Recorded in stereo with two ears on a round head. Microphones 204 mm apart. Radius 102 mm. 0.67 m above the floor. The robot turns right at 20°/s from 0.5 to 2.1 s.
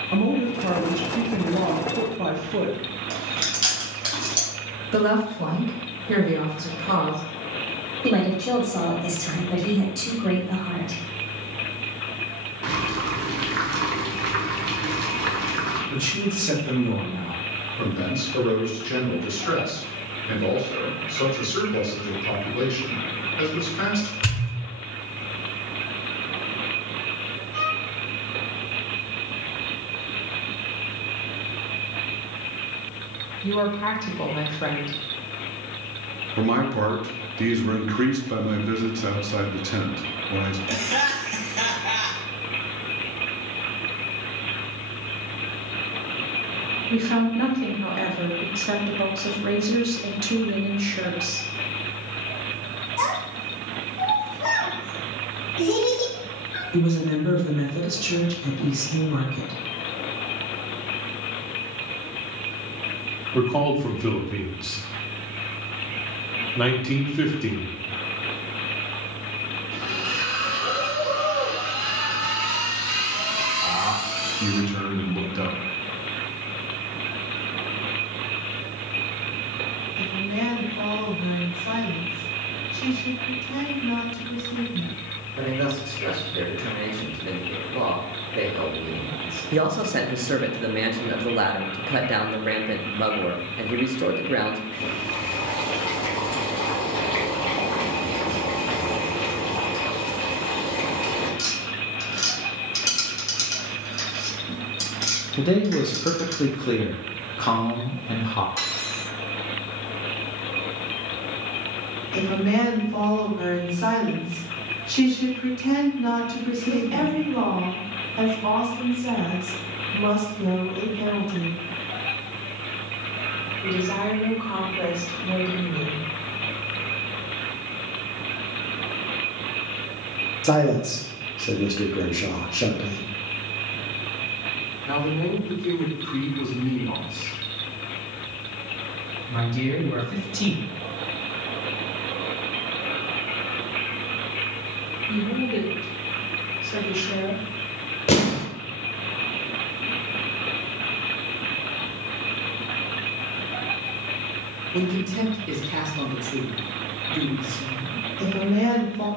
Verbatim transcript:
A motor car was creeping along foot by foot. The left flank. Here the officer paused. He might have killed Saul at this time, but he had too great a heart. The chief set them going now. From thence arose general distress, and also such a surplusage of population as was fast. You are practical, my friend. For my part, these were increased by my visits outside the tent when I... We found nothing, however, except a box of razors and two linen shirts. He was a member of the Methodist Church at East Newmarket. Recalled from Philippines, nineteen fifteen. Ah, he returned and looked up. If a man follow her in silence, she should pretend not to perceive him. Having thus expressed their determination to vindicate the law, they held meetings. He also sent his servant to the mansion of the latter to cut down the rampant mugwort, and he restored the grounds. The day was perfectly clear, calm, and hot. If a man follow her in silence, she should pretend not to perceive him. Every law, as Austin says, must know a penalty. We desire no conquest, no dominion. Silence, said Mister Grimshaw sharply. Now the name of the king of Crete was Minos. My dear, you are fifteen. Behold it, said the sheriff. When contempt is cast on the truth, do we see? If a man falls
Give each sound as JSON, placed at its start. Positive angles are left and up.
{"t": 0.1, "sound": "a woman speaking", "azimuth_deg": -100, "distance_m": 0.7}
{"t": 3.1, "sound": "chewing", "side_deg": -20, "distance_m": 1.2}
{"t": 4.9, "sound": "a woman speaking", "side_deg": -45, "distance_m": 1.5}
{"t": 8.0, "sound": "a woman speaking", "side_deg": 10, "distance_m": 1.5}
{"t": 12.6, "sound": "boiling", "side_deg": -50, "distance_m": 0.8}
{"t": 15.9, "sound": "a man speaking", "side_deg": -40, "distance_m": 1.3}
{"t": 17.8, "sound": "a man speaking", "side_deg": 60, "distance_m": 2.0}
{"t": 24.2, "sound": "a pop", "side_deg": 40, "distance_m": 1.6}
{"t": 27.5, "sound": "a violin", "side_deg": 60, "distance_m": 1.9}
{"t": 33.4, "sound": "a woman speaking", "side_deg": 20, "distance_m": 0.9}
{"t": 36.4, "sound": "a man speaking", "side_deg": -50, "distance_m": 0.7}
{"t": 40.7, "sound": "laughter", "side_deg": -30, "distance_m": 0.8}
{"t": 46.9, "sound": "a woman speaking", "side_deg": -45, "distance_m": 1.0}
{"t": 53.0, "sound": "a child speaking", "side_deg": 75, "distance_m": 1.3}
{"t": 56.7, "sound": "a woman speaking", "side_deg": -65, "distance_m": 1.8}
{"t": 63.3, "sound": "a man speaking", "side_deg": 5, "distance_m": 0.9}
{"t": 69.7, "sound": "a splash", "side_deg": -35, "distance_m": 2.0}
{"t": 73.6, "sound": "a man speaking", "side_deg": -20, "distance_m": 0.8}
{"t": 80.0, "sound": "a woman speaking", "side_deg": 75, "distance_m": 2.0}
{"t": 85.4, "sound": "a man speaking", "side_deg": -45, "distance_m": 1.5}
{"t": 89.5, "sound": "a man speaking", "side_deg": -40, "distance_m": 0.6}
{"t": 94.7, "sound": "boiling", "side_deg": 20, "distance_m": 1.2}
{"t": 101.4, "sound": "tapping", "side_deg": 15, "distance_m": 1.0}
{"t": 105.4, "sound": "a man speaking", "side_deg": 20, "distance_m": 0.5}
{"t": 108.6, "sound": "cutlery clinking", "side_deg": 15, "distance_m": 1.7}
{"t": 112.1, "sound": "a woman speaking", "side_deg": 65, "distance_m": 2.5}
{"t": 116.7, "sound": "a woman speaking", "side_deg": -30, "distance_m": 2.0}
{"t": 123.6, "sound": "a woman speaking", "side_deg": 5, "distance_m": 1.3}
{"t": 130.4, "sound": "a man speaking", "side_deg": 15, "distance_m": 1.0}
{"t": 134.8, "sound": "a man speaking", "side_deg": 60, "distance_m": 2.0}
{"t": 139.3, "sound": "a man speaking", "side_deg": 70, "distance_m": 2.5}
{"t": 145.1, "sound": "a woman speaking", "side_deg": 50, "distance_m": 2.0}
{"t": 148.1, "sound": "an explosion", "side_deg": 30, "distance_m": 0.6}
{"t": 154.7, "sound": "a man speaking", "side_deg": -35, "distance_m": 1.4}
{"t": 158.2, "sound": "a woman speaking", "side_deg": 30, "distance_m": 2.0}